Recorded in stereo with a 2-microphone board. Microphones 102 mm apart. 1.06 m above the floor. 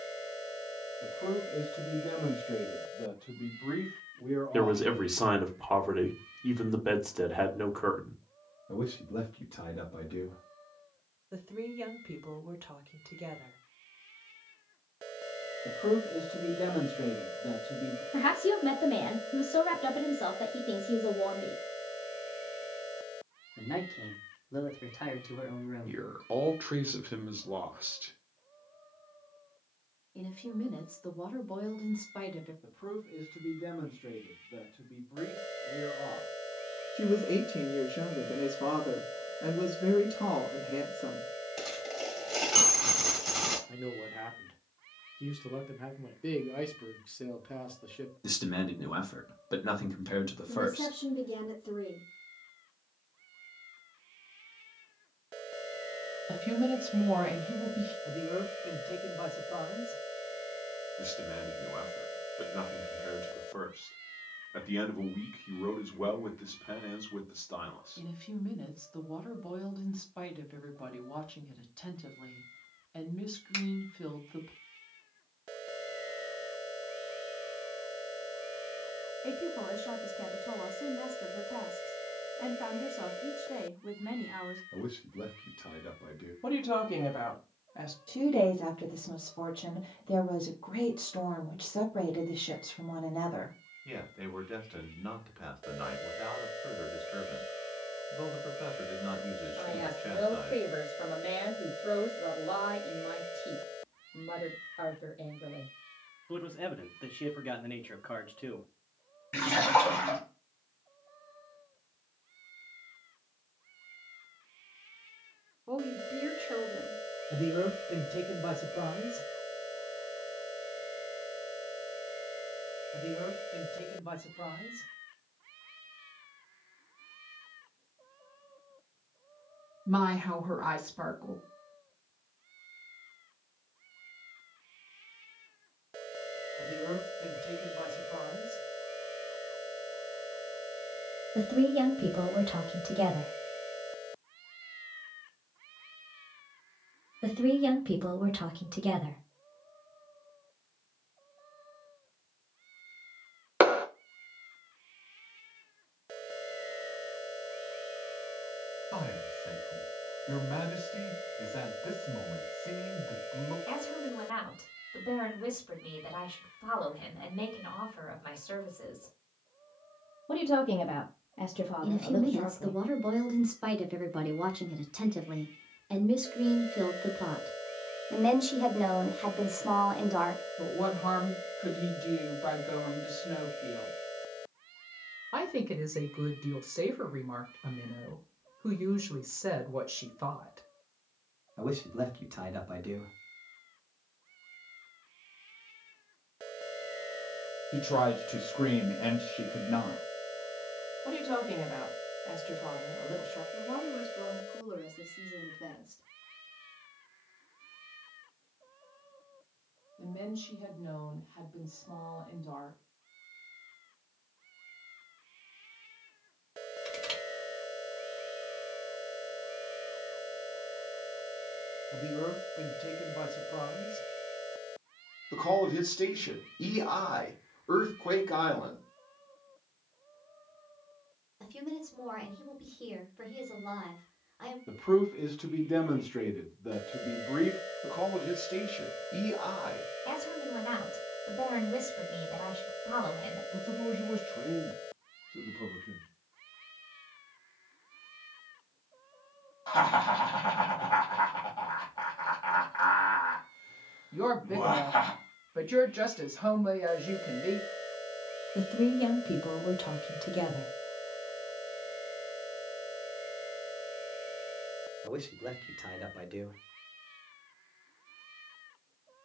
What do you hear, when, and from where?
1.0 s a man speaking: 70° left (ahead or behind), 1.5 m; by 4.8 s centre (ahead or behind), 1.2 m
4.5 s a man speaking: 5° right (ahead or behind), 0.6 m
8.7 s a man speaking: 75° left (ahead or behind), 1.0 m
11.3 s a woman speaking: 20° right (ahead or behind), 0.8 m
15.7 s a man speaking: 55° left (ahead or behind), 1.4 m
18.1 s a woman speaking: 70° left (ahead or behind), 1.3 m
23.6 s a man speaking: 35° left (ahead or behind), 0.9 m
25.9 s a man speaking: 20° right (ahead or behind), 0.5 m
30.1 s a woman speaking: 15° left (ahead or behind), 0.8 m
32.6 s a man speaking: 50° left (ahead or behind), 1.2 m
37.0 s a woman speaking: 50° left (ahead or behind), 1.5 m
41.6 s a dropped coin: centre (ahead or behind), 0.9 m
43.7 s a man speaking: 5° right (ahead or behind), 0.7 m
46.2 s a man speaking: 10° left (ahead or behind), 0.6 m
48.2 s a man speaking: 40° left (ahead or behind), 0.7 m
50.5 s a woman speaking: 55° left (ahead or behind), 2 m
56.3 s a woman speaking: 15° right (ahead or behind), 1.0 m
58.0 s a man speaking: 75° left (ahead or behind), 1.2 m
61.0 s a man speaking: 25° left (ahead or behind), 1.1 m
68.0 s a woman speaking: 10° left (ahead or behind), 0.8 m
73.5 s a finger snap: 70° left (ahead or behind), 1.1 m
79.2 s a woman speaking: 25° left (ahead or behind), 0.8 m
84.7 s a man speaking: 55° left (ahead or behind), 0.8 m
86.4 s a woman speaking: 40° left (ahead or behind), 1.0 m
88.1 s a woman speaking: 60° left (ahead or behind), 1.0 m
93.8 s a man speaking: 5° right (ahead or behind), 1.1 m
99.6 s a woman speaking: 85° left, 1.3 m
106.3 s a man speaking: 15° left (ahead or behind), 0.5 m
109.3 s a splash: 25° left (ahead or behind), 1.2 m
115.7 s a woman speaking: 15° right (ahead or behind), 0.7 m
117.3 s a man speaking: 75° left (ahead or behind), 1.6 m
122.9 s a man speaking: 70° left (ahead or behind), 0.9 m
129.9 s a woman speaking: 10° right (ahead or behind), 1.4 m
136.6 s a man speaking: 55° left (ahead or behind), 2 m
141.3 s a woman speaking: 50° right (ahead or behind), 0.6 m
147.2 s a woman speaking: 15° right (ahead or behind), 0.9 m
153.6 s a clap: 15° right (ahead or behind), 0.7 m
158.9 s a man speaking: 70° left (ahead or behind), 1.9 m
163.7 s a woman speaking: 55° left (ahead or behind), 2 m
170.3 s a woman speaking: 85° left, 0.5 m
171.8 s a woman speaking: 10° right (ahead or behind), 0.8 m
178.1 s a woman speaking: 5° right (ahead or behind), 0.5 m
180.6 s a woman speaking: 35° left (ahead or behind), 1.6 m
185.3 s a woman speaking: 30° right (ahead or behind), 0.6 m
191.6 s a man speaking: 25° right (ahead or behind), 1.0 m
197.7 s a man speaking: 60° left (ahead or behind), 0.5 m
201.1 s a woman speaking: 5° left (ahead or behind), 1.1 m
203.5 s a woman speaking: 55° left (ahead or behind), 2 m
210.0 s a woman speaking: 60° left (ahead or behind), 1.7 m
216.8 s crushing: 5° right (ahead or behind), 1.0 m
221.9 s a man speaking: 50° left (ahead or behind), 0.6 m
225.3 s a man speaking: 45° left (ahead or behind), 1.1 m
231.4 s a woman speaking: 5° right (ahead or behind), 1.1 m
234.7 s a man speaking: centre (ahead or behind), 0.7 m
237.8 s a man speaking: 10° left (ahead or behind), 0.9 m
240.1 s a woman speaking: 65° left (ahead or behind), 1.9 m
243.5 s a man speaking: 10° right (ahead or behind), 0.9 m
249.7 s laughter: 45° left (ahead or behind), 1.4 m
254.1 s a woman speaking: 15° right (ahead or behind), 1.0 m
258.6 s a woman speaking: 45° left (ahead or behind), 0.6 m
265.0 s a man speaking: 5° right (ahead or behind), 0.7 m